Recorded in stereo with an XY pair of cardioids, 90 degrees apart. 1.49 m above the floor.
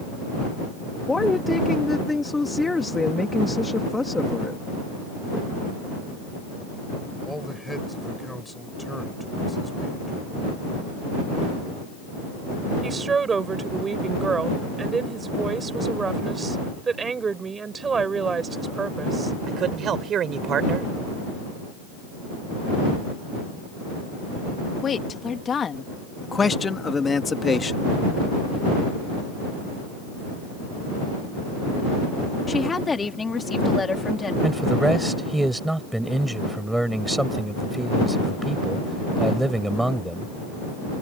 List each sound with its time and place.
1.1 s a woman speaking: 20° left
7.2 s a man speaking: 10° left
12.8 s a woman speaking: 40° right
19.5 s a man speaking: 65° right
24.8 s a woman speaking: 55° left
26.2 s a man speaking: 35° left
32.5 s a woman speaking: 35° left
34.4 s a man speaking: 10° right